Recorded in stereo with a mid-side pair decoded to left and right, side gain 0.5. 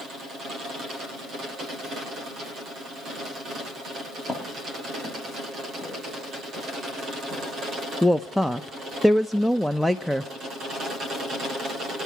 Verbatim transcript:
Wolf thought there was no one like her.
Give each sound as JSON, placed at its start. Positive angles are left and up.
{"t": 4.3, "sound": "footsteps", "azimuth_deg": 25, "distance_m": 7.0}
{"t": 8.0, "sound": "a woman speaking", "azimuth_deg": 5, "distance_m": 0.5}